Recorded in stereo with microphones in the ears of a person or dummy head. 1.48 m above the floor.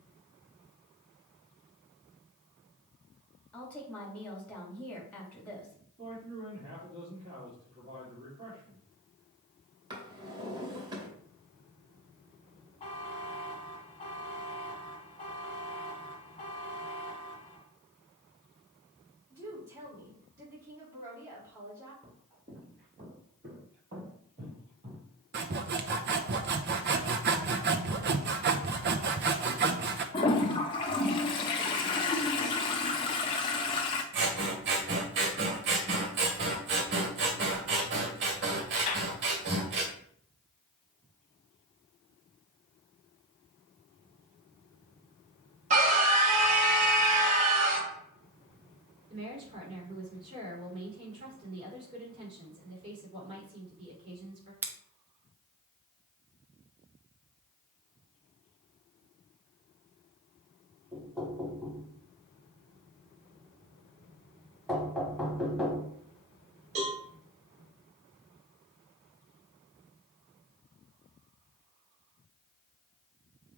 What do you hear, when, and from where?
3.5 s a woman speaking: 10° left (ahead or behind), 2.5 m
6.0 s a man speaking: 35° right (ahead or behind), 3 m
9.9 s a drawer: 25° right (ahead or behind), 2 m
12.8 s a buzzer: 30° left (ahead or behind), 1.9 m
19.3 s a woman speaking: 15° right (ahead or behind), 4 m
22.0 s footsteps: 25° right (ahead or behind), 2.0 m; by 25.0 s 40° right (ahead or behind), 3 m
25.3 s sawing: 50° right (ahead or behind), 0.7 m
30.1 s a toilet flushing: 25° left (ahead or behind), 1.0 m
34.1 s scissors: 55° right (ahead or behind), 1.9 m
38.9 s a clap: 40° left (ahead or behind), 1.2 m
45.7 s a scream: 40° right (ahead or behind), 2 m
49.1 s a woman speaking: 30° right (ahead or behind), 4.5 m
54.6 s scissors: 15° right (ahead or behind), 0.9 m
60.9 s knocking: centre (ahead or behind), 1.1 m
66.8 s a cowbell: 40° right (ahead or behind), 4 m